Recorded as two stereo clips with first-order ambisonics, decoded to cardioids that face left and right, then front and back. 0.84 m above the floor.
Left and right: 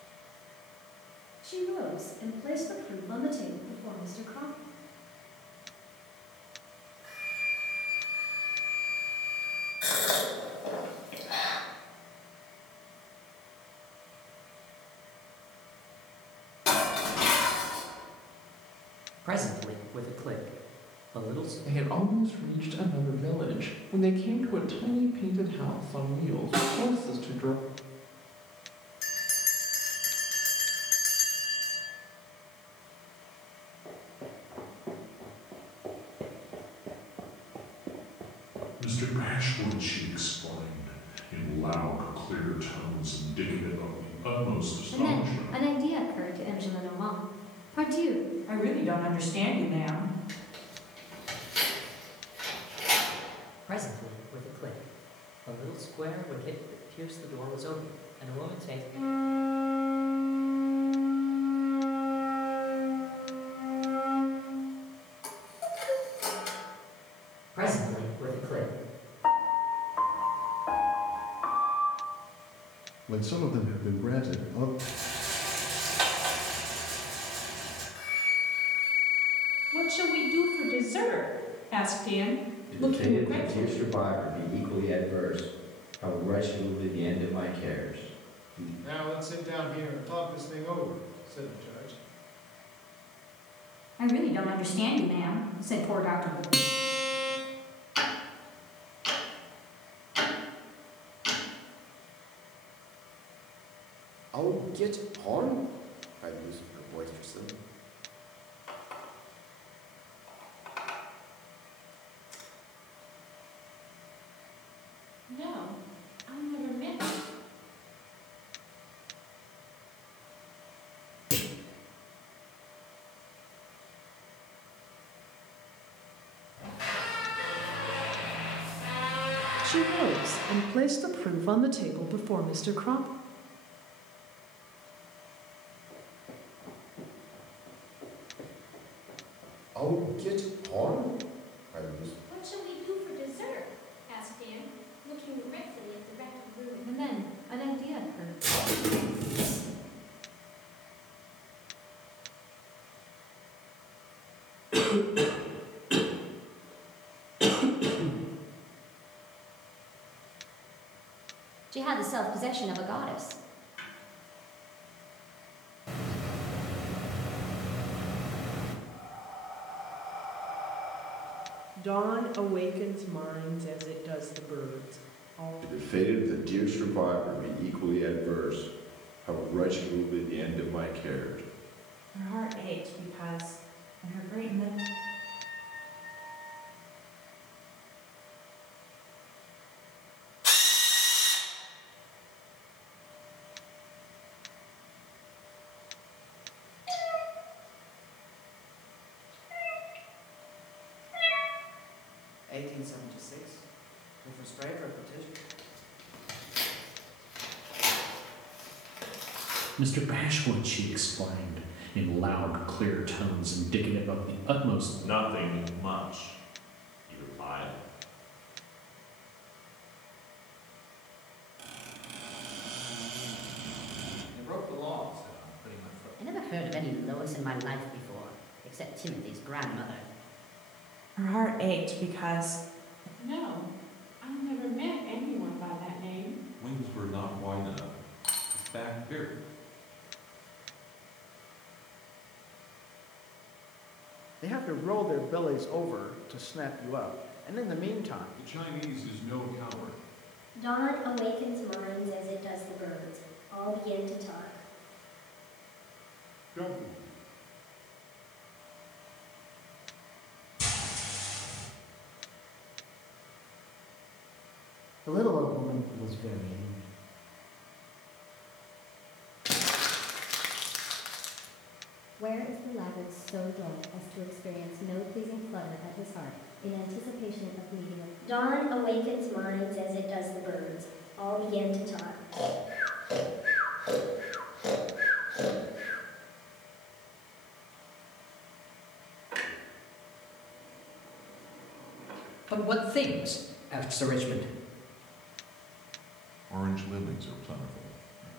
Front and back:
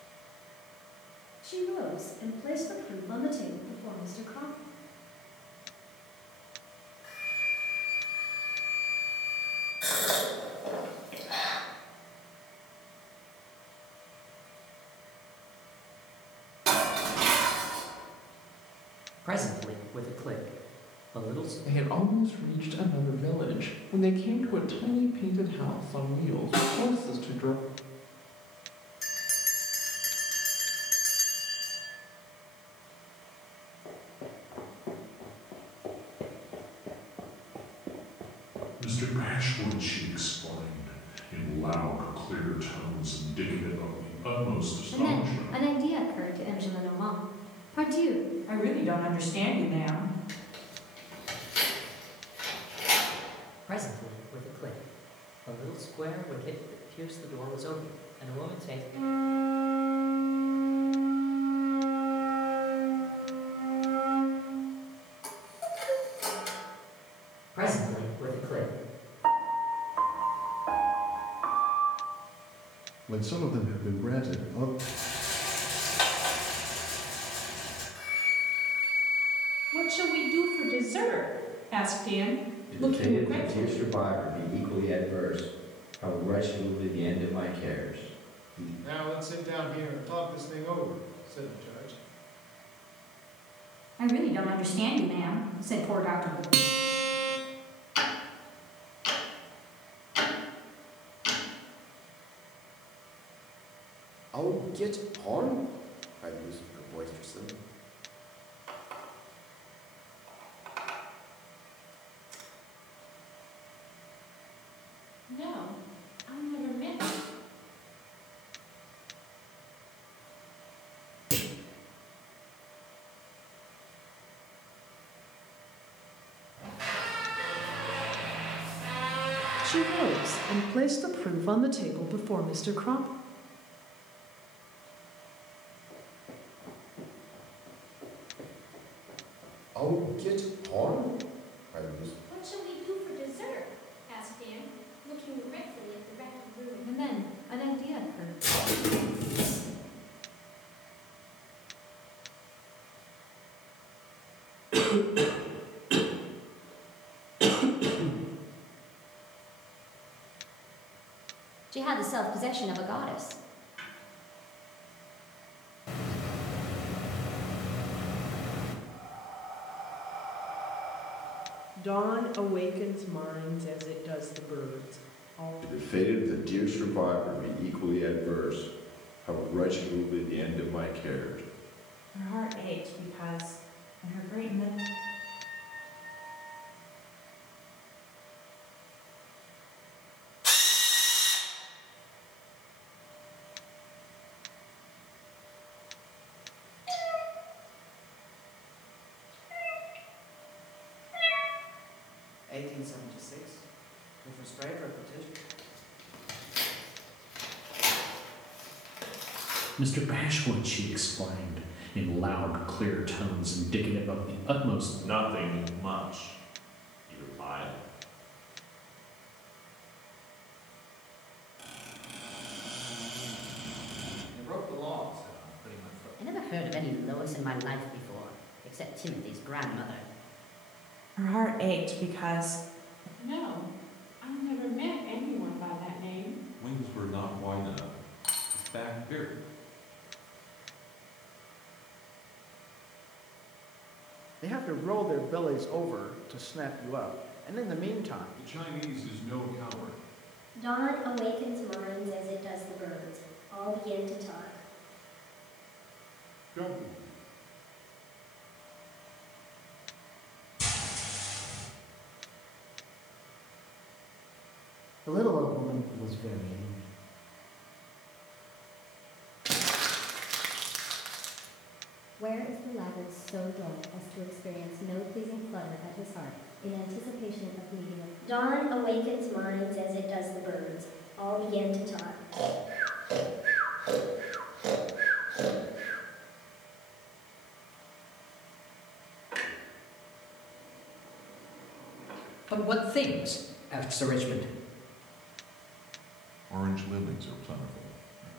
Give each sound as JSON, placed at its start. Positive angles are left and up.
{"t": 1.4, "sound": "a woman speaking", "azimuth_deg": 30, "distance_m": 1.3}
{"t": 7.0, "sound": "a flute", "azimuth_deg": -10, "distance_m": 2.0}
{"t": 9.8, "sound": "a gasp", "azimuth_deg": 65, "distance_m": 1.6}
{"t": 16.7, "sound": "dishes clattering", "azimuth_deg": 135, "distance_m": 1.1}
{"t": 19.2, "sound": "a man speaking", "azimuth_deg": -105, "distance_m": 0.9}
{"t": 21.6, "sound": "a woman speaking", "azimuth_deg": 0, "distance_m": 1.1}
{"t": 26.5, "sound": "a snare drum", "azimuth_deg": -20, "distance_m": 2.5}
{"t": 29.0, "sound": "a bell", "azimuth_deg": 70, "distance_m": 1.7}
{"t": 33.9, "sound": "footsteps", "azimuth_deg": 10, "distance_m": 2.5}
{"t": 38.8, "sound": "a man speaking", "azimuth_deg": 65, "distance_m": 1.7}
{"t": 44.9, "sound": "a woman speaking", "azimuth_deg": 40, "distance_m": 1.2}
{"t": 48.5, "sound": "a woman speaking", "azimuth_deg": 25, "distance_m": 2.5}
{"t": 50.3, "sound": "tearing paper", "azimuth_deg": 15, "distance_m": 2.5}
{"t": 53.7, "sound": "a man speaking", "azimuth_deg": 60, "distance_m": 1.0}
{"t": 58.9, "sound": "a flute", "azimuth_deg": 170, "distance_m": 0.7}
{"t": 65.2, "sound": "a chime", "azimuth_deg": 60, "distance_m": 0.9}
{"t": 67.5, "sound": "a man speaking", "azimuth_deg": 35, "distance_m": 2.0}
{"t": 69.2, "sound": "a piano", "azimuth_deg": 150, "distance_m": 0.7}
{"t": 73.1, "sound": "a man speaking", "azimuth_deg": 80, "distance_m": 0.6}
{"t": 74.8, "sound": "a rattle", "azimuth_deg": -30, "distance_m": 2.0}
{"t": 78.0, "sound": "a flute", "azimuth_deg": 60, "distance_m": 1.0}
{"t": 79.7, "sound": "a woman speaking", "azimuth_deg": 120, "distance_m": 1.5}
{"t": 82.7, "sound": "a man speaking", "azimuth_deg": 40, "distance_m": 3.0}
{"t": 88.8, "sound": "a man speaking", "azimuth_deg": -170, "distance_m": 1.5}
{"t": 94.0, "sound": "a woman speaking", "azimuth_deg": 135, "distance_m": 1.6}
{"t": 96.5, "sound": "a guitar", "azimuth_deg": 170, "distance_m": 0.9}
{"t": 98.0, "sound": "ticking", "azimuth_deg": 20, "distance_m": 1.3}
{"t": 104.3, "sound": "a man speaking", "azimuth_deg": -100, "distance_m": 0.8}
{"t": 108.7, "sound": "a running tap", "azimuth_deg": 145, "distance_m": 1.3}
{"t": 115.3, "sound": "a woman speaking", "azimuth_deg": -45, "distance_m": 1.7}
{"t": 117.0, "sound": "a snare drum", "azimuth_deg": 160, "distance_m": 1.1}
{"t": 121.3, "sound": "a clunk", "azimuth_deg": 110, "distance_m": 0.6}
{"t": 126.6, "sound": "a squeak", "azimuth_deg": 120, "distance_m": 1.7}
{"t": 129.6, "sound": "a woman speaking", "azimuth_deg": -115, "distance_m": 0.6}
{"t": 135.9, "sound": "footsteps", "azimuth_deg": 20, "distance_m": 2.5}
{"t": 139.8, "sound": "a man speaking", "azimuth_deg": -155, "distance_m": 1.5}
{"t": 142.3, "sound": "a woman speaking", "azimuth_deg": 75, "distance_m": 2.5}
{"t": 146.9, "sound": "a woman speaking", "azimuth_deg": -5, "distance_m": 0.9}
{"t": 148.4, "sound": "tape being pulled", "azimuth_deg": -25, "distance_m": 2.5}
{"t": 154.7, "sound": "a cough", "azimuth_deg": 165, "distance_m": 1.4}
{"t": 161.7, "sound": "a woman speaking", "azimuth_deg": -45, "distance_m": 0.8}
{"t": 163.8, "sound": "a snare drum", "azimuth_deg": 85, "distance_m": 2.0}
{"t": 165.9, "sound": "a hiss", "azimuth_deg": 15, "distance_m": 0.7}
{"t": 168.8, "sound": "breathing", "azimuth_deg": 150, "distance_m": 1.2}
{"t": 171.8, "sound": "a woman speaking", "azimuth_deg": -50, "distance_m": 0.7}
{"t": 175.6, "sound": "a man speaking", "azimuth_deg": -55, "distance_m": 1.1}
{"t": 182.1, "sound": "a woman speaking", "azimuth_deg": -40, "distance_m": 0.9}
{"t": 184.8, "sound": "a trumpet", "azimuth_deg": 60, "distance_m": 1.9}
{"t": 190.4, "sound": "a drill", "azimuth_deg": 60, "distance_m": 2.5}
{"t": 196.9, "sound": "a cat meowing", "azimuth_deg": 55, "distance_m": 1.1}
{"t": 202.5, "sound": "a man speaking", "azimuth_deg": 75, "distance_m": 1.5}
{"t": 205.3, "sound": "tearing paper", "azimuth_deg": 40, "distance_m": 1.1}
{"t": 209.8, "sound": "a man speaking", "azimuth_deg": -95, "distance_m": 0.7}
{"t": 215.0, "sound": "a man speaking", "azimuth_deg": 105, "distance_m": 2.0}
{"t": 221.6, "sound": "a squeak", "azimuth_deg": -90, "distance_m": 0.8}
{"t": 224.3, "sound": "a man speaking", "azimuth_deg": 110, "distance_m": 2.0}
{"t": 226.2, "sound": "a woman speaking", "azimuth_deg": -25, "distance_m": 0.8}
{"t": 231.2, "sound": "a woman speaking", "azimuth_deg": -145, "distance_m": 0.6}
{"t": 233.2, "sound": "a woman speaking", "azimuth_deg": 0, "distance_m": 2.5}
{"t": 236.6, "sound": "a man speaking", "azimuth_deg": 20, "distance_m": 1.0}
{"t": 238.2, "sound": "a dropped coin", "azimuth_deg": 55, "distance_m": 1.1}
{"t": 244.4, "sound": "a man speaking", "azimuth_deg": 120, "distance_m": 0.6}
{"t": 248.4, "sound": "a man speaking", "azimuth_deg": 100, "distance_m": 1.0}
{"t": 250.6, "sound": "a woman speaking", "azimuth_deg": 105, "distance_m": 2.5}
{"t": 256.6, "sound": "a man speaking", "azimuth_deg": 175, "distance_m": 1.2}
{"t": 260.6, "sound": "frying", "azimuth_deg": 50, "distance_m": 2.5}
{"t": 265.1, "sound": "a woman speaking", "azimuth_deg": 75, "distance_m": 0.9}
{"t": 269.4, "sound": "crumpling", "azimuth_deg": 125, "distance_m": 0.7}
{"t": 272.2, "sound": "a woman speaking", "azimuth_deg": 65, "distance_m": 0.6}
{"t": 278.2, "sound": "a woman speaking", "azimuth_deg": 45, "distance_m": 1.6}
{"t": 282.3, "sound": "snoring", "azimuth_deg": 150, "distance_m": 0.8}
{"t": 289.3, "sound": "a clunk", "azimuth_deg": -120, "distance_m": 1.1}
{"t": 292.5, "sound": "a man speaking", "azimuth_deg": 50, "distance_m": 1.1}
{"t": 296.5, "sound": "a man speaking", "azimuth_deg": -160, "distance_m": 0.7}